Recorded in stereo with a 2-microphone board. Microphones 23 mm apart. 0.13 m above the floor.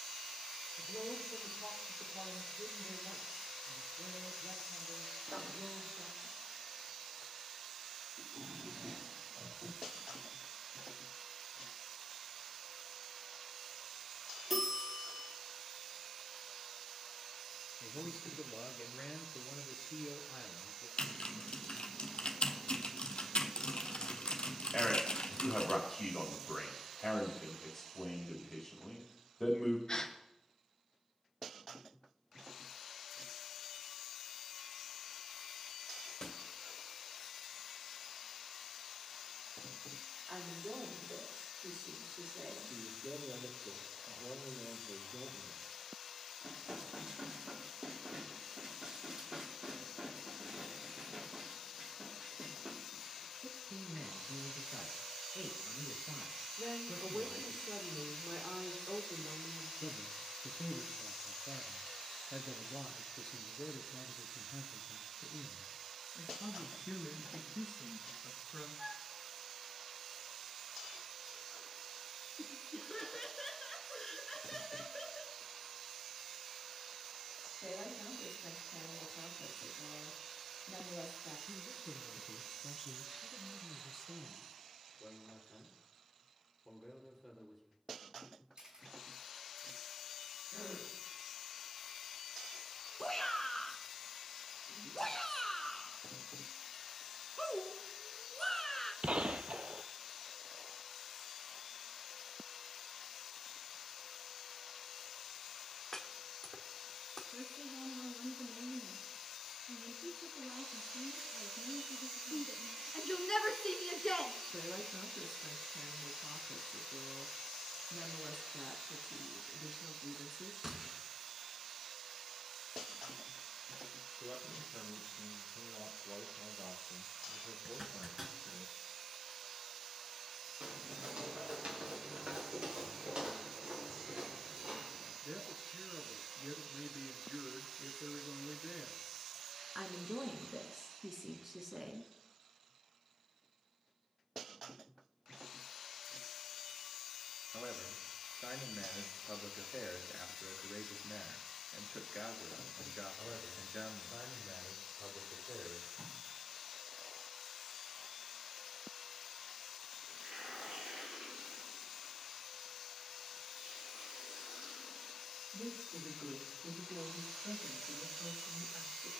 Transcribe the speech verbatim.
The globes at the tops of the columns dim their light, and the square rectangles glow dark. They hoisted the log and ran for one of the seal islands. Eric, you have Rakid on the brain. Harrington explained impatiently, then moved. I'm enjoying this, he seems to say. He was dead on the floor, rolling on for don't Sixteen men near the side, eight on either side. Then, awakening suddenly, my eyes opened on me. Seven, the favorite of my father, as I was wise to see the greatest magical inhabitants to England. I found it human existing as from. Daylight numbers next panel will process it more. Nonetheless, that's the difficulty, especially I don't really understand. One last time. One girl no further with me. And you'll never see me again! Daylight Numbers next time will process the world. Nonetheless, that fatigue, additional grievances. The weapon determines between Kinlock's wife and Dawson, with her four friends. Death is terrible, yet it may be endured if there is only death. I'm enjoying this, he seems to say. However, Simon managed public affairs after a courageous manner, and took Gazra and Jaffa and John. Simon managed public affairs. This is a group with a glorious presence in the person who acted.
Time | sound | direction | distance
0.8 | a man speaking | 60° right (ahead or behind) | 7 m
5.3 | writing | 45° right (ahead or behind) | 3.5 m
8.2 | a drawer | 75° right (ahead or behind) | 6.5 m
14.5 | a bell | 20° right (ahead or behind) | 2 m
17.8 | a man speaking | 45° left (ahead or behind) | 1.6 m
21.0 | typing on a keyboard | 55° left (ahead or behind) | 0.9 m
24.7 | a man speaking | 10° left (ahead or behind) | 4.5 m
29.9 | a gasp | 35° left (ahead or behind) | 1.6 m
36.2 | a door slam | 50° left (ahead or behind) | 2.5 m
40.3 | a woman speaking | 75° right (ahead or behind) | 5.5 m
42.6 | a man speaking | 5° right (ahead or behind) | 4 m
46.4 | dishes clattering | 50° right (ahead or behind) | 3.5 m
53.4 | a man speaking | 40° right (ahead or behind) | 2.5 m
56.6 | a woman speaking | 40° right (ahead or behind) | 3 m
59.8 | a man speaking | 45° left (ahead or behind) | 1.7 m
66.2 | a man speaking | 20° left (ahead or behind) | 1.8 m
68.8 | a flute | 5° right (ahead or behind) | 1.5 m
72.4 | laughter | 15° left (ahead or behind) | 1.5 m
77.6 | a woman speaking | 30° left (ahead or behind) | 3.5 m
81.5 | a woman speaking | 10° right (ahead or behind) | 1.5 m
85.0 | a man speaking | centre (ahead or behind) | 3.5 m
88.5 | a camera shutter | 50° right (ahead or behind) | 5 m
90.5 | a gasp | 85° right | 7.5 m
93.0 | a shout | 20° left (ahead or behind) | 1.1 m
99.0 | a gunshot | 80° right | 0.6 m
105.9 | chopping | 15° left (ahead or behind) | 1.8 m
107.3 | a woman speaking | 5° right (ahead or behind) | 1.1 m
112.3 | a shout | 25° left (ahead or behind) | 1.4 m
114.5 | a woman speaking | 5° right (ahead or behind) | 1.1 m
120.6 | a gunshot | 20° right (ahead or behind) | 1.7 m
124.2 | a man speaking | 60° right (ahead or behind) | 2.5 m
127.7 | a zipper | 10° right (ahead or behind) | 1.7 m
130.6 | footsteps | 90° right | 4 m
135.2 | a man speaking | 35° right (ahead or behind) | 1.4 m
139.8 | a woman speaking | 20° right (ahead or behind) | 1.1 m
147.5 | a man speaking | 20° left (ahead or behind) | 2.0 m
153.2 | a man speaking | 45° right (ahead or behind) | 6 m
156.0 | tape being pulled | 80° right | 5 m
160.1 | tearing paper | 70° right (ahead or behind) | 7 m
165.5 | a woman speaking | 70° right (ahead or behind) | 4 m